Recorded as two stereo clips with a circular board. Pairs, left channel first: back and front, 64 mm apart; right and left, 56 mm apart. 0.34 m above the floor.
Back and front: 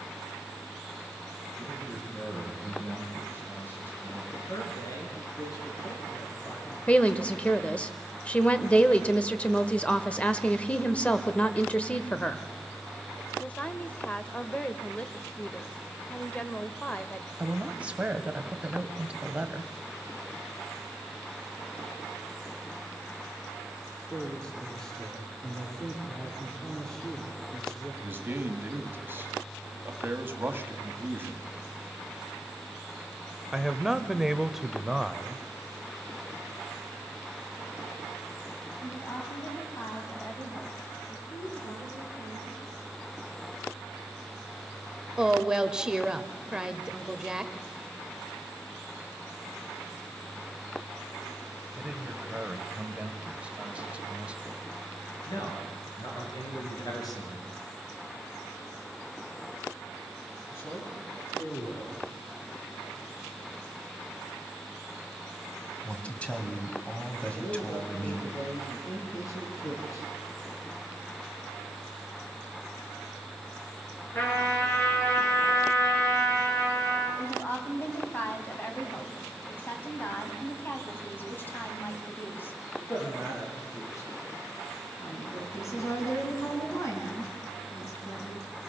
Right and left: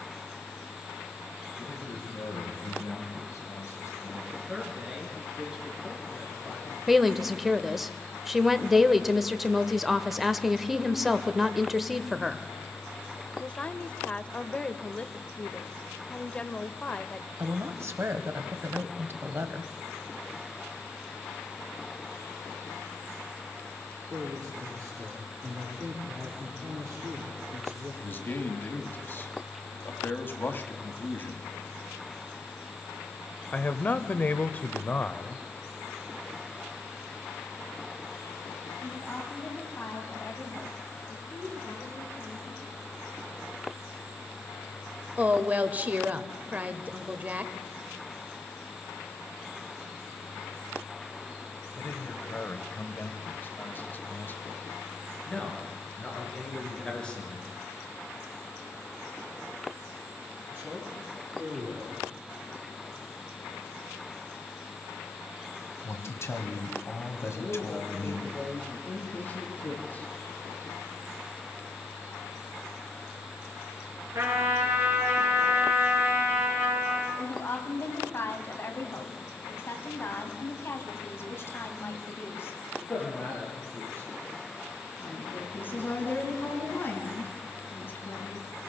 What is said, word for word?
Failing to secure this, she went daily to Mister Tumulty's office asking if he himself would not intercede for her. The Siamese cats are very prolific feeders, having generally five at... I will not swear that I put the note into the letter. Birds are disturbed, and I think I have some time to discuss with It has gained impetus. Affairs rush to conclusion. I have not been able to deny. It is often been replied at every house. The king is always trying to... Oh, well, cheer up, cried Uncle Jack. Get in your car and come down here as fast as possible. No, not like anyone you've ever seen. So, very well. Want to tell you all that he told me. Arrange an in-person visit. It has often been deprived of every hope, except in God and the casualties which time might produce. Doesn't matter, he was saying. How many gold pieces are there in the Holy Land? Asked Button.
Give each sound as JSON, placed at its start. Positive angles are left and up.
{"t": 1.6, "sound": "a man speaking", "azimuth_deg": -120, "distance_m": 7.0}
{"t": 4.3, "sound": "a man speaking", "azimuth_deg": 160, "distance_m": 4.5}
{"t": 6.9, "sound": "a woman speaking", "azimuth_deg": 170, "distance_m": 0.9}
{"t": 13.4, "sound": "a woman speaking", "azimuth_deg": -135, "distance_m": 0.9}
{"t": 17.4, "sound": "a woman speaking", "azimuth_deg": 70, "distance_m": 1.5}
{"t": 24.1, "sound": "a man speaking", "azimuth_deg": 105, "distance_m": 5.5}
{"t": 28.0, "sound": "a man speaking", "azimuth_deg": -50, "distance_m": 1.6}
{"t": 33.5, "sound": "a man speaking", "azimuth_deg": -80, "distance_m": 0.9}
{"t": 38.8, "sound": "a woman speaking", "azimuth_deg": -140, "distance_m": 2.5}
{"t": 41.3, "sound": "a woman speaking", "azimuth_deg": -165, "distance_m": 6.5}
{"t": 45.2, "sound": "a woman speaking", "azimuth_deg": 70, "distance_m": 1.0}
{"t": 51.8, "sound": "a man speaking", "azimuth_deg": -60, "distance_m": 1.3}
{"t": 55.3, "sound": "a man speaking", "azimuth_deg": -165, "distance_m": 5.5}
{"t": 60.5, "sound": "a man speaking", "azimuth_deg": 140, "distance_m": 7.0}
{"t": 65.8, "sound": "a man speaking", "azimuth_deg": -110, "distance_m": 2.5}
{"t": 67.3, "sound": "a man speaking", "azimuth_deg": -150, "distance_m": 4.0}
{"t": 74.2, "sound": "a trumpet", "azimuth_deg": 125, "distance_m": 5.5}
{"t": 77.2, "sound": "a woman speaking", "azimuth_deg": -125, "distance_m": 3.0}
{"t": 82.8, "sound": "a man speaking", "azimuth_deg": -145, "distance_m": 8.5}
{"t": 85.0, "sound": "a woman speaking", "azimuth_deg": -140, "distance_m": 4.0}